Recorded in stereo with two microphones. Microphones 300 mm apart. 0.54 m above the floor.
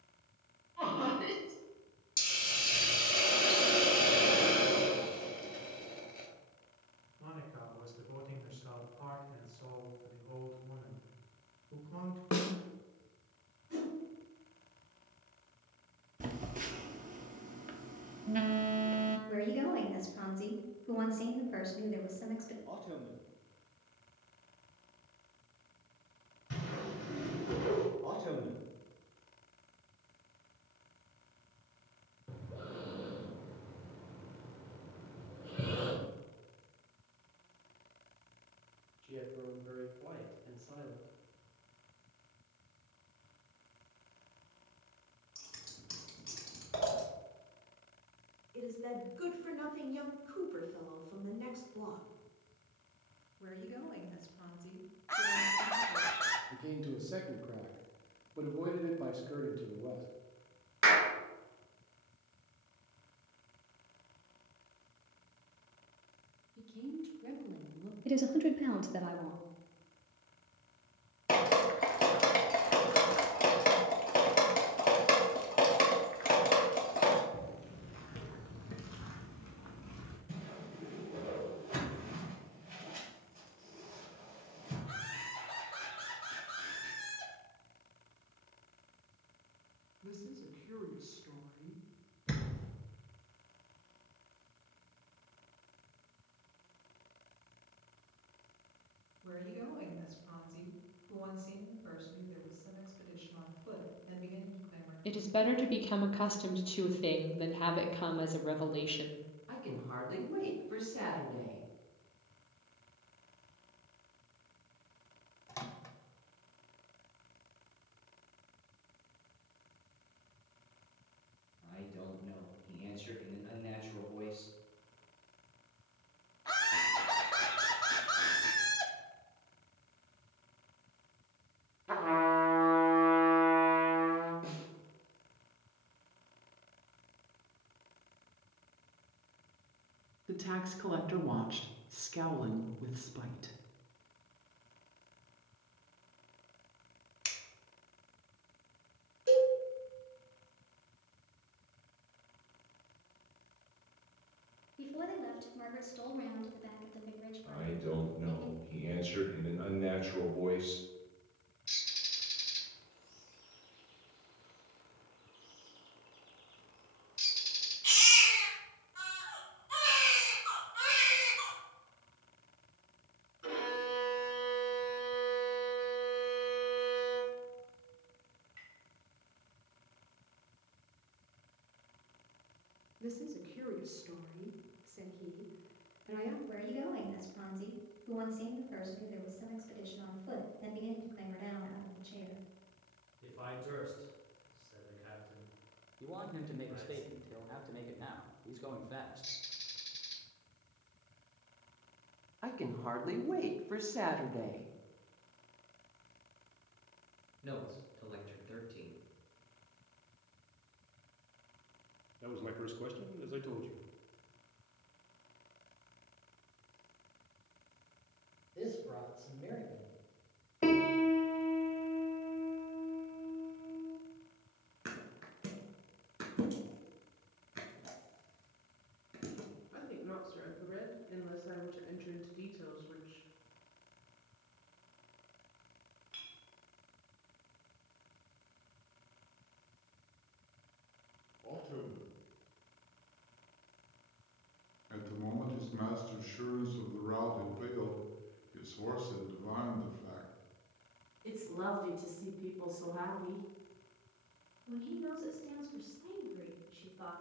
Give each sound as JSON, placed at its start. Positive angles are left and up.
{"t": 0.8, "sound": "laughter", "side_deg": 0, "distance_m": 2.5}
{"t": 2.2, "sound": "a hiss", "side_deg": 30, "distance_m": 1.1}
{"t": 7.2, "sound": "a man speaking", "side_deg": -55, "distance_m": 1.9}
{"t": 12.3, "sound": "a snare drum", "side_deg": 65, "distance_m": 0.6}
{"t": 13.7, "sound": "a whoosh", "side_deg": -35, "distance_m": 3.0}
{"t": 16.2, "sound": "a phone buzzing", "side_deg": -25, "distance_m": 0.5}
{"t": 19.3, "sound": "a woman speaking", "side_deg": 30, "distance_m": 1.5}
{"t": 22.6, "sound": "a man speaking", "side_deg": -20, "distance_m": 0.6}
{"t": 26.5, "sound": "a whoosh", "side_deg": 55, "distance_m": 2.0}
{"t": 28.0, "sound": "a man speaking", "side_deg": -15, "distance_m": 2.0}
{"t": 32.3, "sound": "breathing", "side_deg": 5, "distance_m": 1.4}
{"t": 39.0, "sound": "a woman speaking", "side_deg": -25, "distance_m": 2.5}
{"t": 45.4, "sound": "scissors", "side_deg": 45, "distance_m": 1.9}
{"t": 48.5, "sound": "a woman speaking", "side_deg": -60, "distance_m": 1.6}
{"t": 53.4, "sound": "a woman speaking", "side_deg": 45, "distance_m": 1.0}
{"t": 55.1, "sound": "laughter", "side_deg": 10, "distance_m": 0.7}
{"t": 56.5, "sound": "a man speaking", "side_deg": -15, "distance_m": 0.9}
{"t": 60.8, "sound": "a clap", "side_deg": -45, "distance_m": 1.1}
{"t": 66.6, "sound": "a woman speaking", "side_deg": -35, "distance_m": 1.1}
{"t": 68.0, "sound": "a woman speaking", "side_deg": -25, "distance_m": 0.7}
{"t": 71.3, "sound": "dripping", "side_deg": 30, "distance_m": 0.9}
{"t": 77.3, "sound": "footsteps", "side_deg": 30, "distance_m": 1.2}
{"t": 80.3, "sound": "a whoosh", "side_deg": -30, "distance_m": 2.0}
{"t": 84.8, "sound": "laughter", "side_deg": 20, "distance_m": 1.0}
{"t": 90.0, "sound": "a woman speaking", "side_deg": -60, "distance_m": 1.5}
{"t": 92.3, "sound": "a thud", "side_deg": 5, "distance_m": 2.0}
{"t": 99.2, "sound": "a woman speaking", "side_deg": -70, "distance_m": 2.5}
{"t": 105.0, "sound": "a woman speaking", "side_deg": 20, "distance_m": 0.6}
{"t": 109.5, "sound": "a woman speaking", "side_deg": -65, "distance_m": 2.5}
{"t": 115.5, "sound": "a microwave", "side_deg": 10, "distance_m": 0.5}
{"t": 121.6, "sound": "a man speaking", "side_deg": 20, "distance_m": 2.5}
{"t": 126.5, "sound": "laughter", "side_deg": 15, "distance_m": 0.8}
{"t": 131.9, "sound": "a trumpet", "side_deg": -5, "distance_m": 1.2}
{"t": 134.4, "sound": "a snare drum", "side_deg": -30, "distance_m": 1.4}
{"t": 140.3, "sound": "a woman speaking", "side_deg": -45, "distance_m": 0.9}
{"t": 147.2, "sound": "scissors", "side_deg": 55, "distance_m": 0.8}
{"t": 149.3, "sound": "a cowbell", "side_deg": -55, "distance_m": 2.0}
{"t": 154.8, "sound": "a woman speaking", "side_deg": 30, "distance_m": 1.5}
{"t": 157.4, "sound": "a man speaking", "side_deg": -20, "distance_m": 2.5}
{"t": 161.7, "sound": "a bird", "side_deg": 65, "distance_m": 1.2}
{"t": 167.8, "sound": "a baby crying", "side_deg": -75, "distance_m": 2.0}
{"t": 173.4, "sound": "a violin", "side_deg": -65, "distance_m": 3.0}
{"t": 178.6, "sound": "tapping", "side_deg": -60, "distance_m": 1.6}
{"t": 183.0, "sound": "a woman speaking", "side_deg": -35, "distance_m": 1.2}
{"t": 186.5, "sound": "a woman speaking", "side_deg": -30, "distance_m": 3.0}
{"t": 193.2, "sound": "a man speaking", "side_deg": -65, "distance_m": 2.5}
{"t": 196.0, "sound": "a man speaking", "side_deg": -15, "distance_m": 1.1}
{"t": 199.2, "sound": "a bird", "side_deg": 35, "distance_m": 1.1}
{"t": 202.4, "sound": "a woman speaking", "side_deg": -10, "distance_m": 0.7}
{"t": 207.4, "sound": "a man speaking", "side_deg": -50, "distance_m": 2.0}
{"t": 212.2, "sound": "a man speaking", "side_deg": -25, "distance_m": 0.8}
{"t": 218.6, "sound": "a man speaking", "side_deg": 5, "distance_m": 3.0}
{"t": 220.6, "sound": "a piano", "side_deg": 25, "distance_m": 0.5}
{"t": 224.8, "sound": "a thud", "side_deg": -60, "distance_m": 1.2}
{"t": 229.7, "sound": "a woman speaking", "side_deg": 50, "distance_m": 1.2}
{"t": 236.1, "sound": "a clink", "side_deg": -5, "distance_m": 1.2}
{"t": 241.4, "sound": "a man speaking", "side_deg": 25, "distance_m": 1.1}
{"t": 244.9, "sound": "a man speaking", "side_deg": 45, "distance_m": 1.5}
{"t": 251.2, "sound": "a woman speaking", "side_deg": -65, "distance_m": 2.0}
{"t": 254.7, "sound": "a woman speaking", "side_deg": -55, "distance_m": 2.0}